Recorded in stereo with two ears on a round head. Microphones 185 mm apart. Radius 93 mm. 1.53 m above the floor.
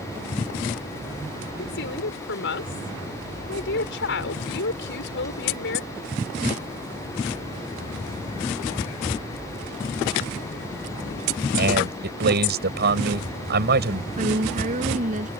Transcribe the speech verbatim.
Concealing from us? My dear child, do you accuse Willoughby of marriage? And it blazed upon me. I might have been entirely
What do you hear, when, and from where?
1.6 s a woman speaking: 60° left (ahead or behind)
11.6 s a man speaking: 55° right (ahead or behind)
14.2 s a woman speaking: 40° right (ahead or behind)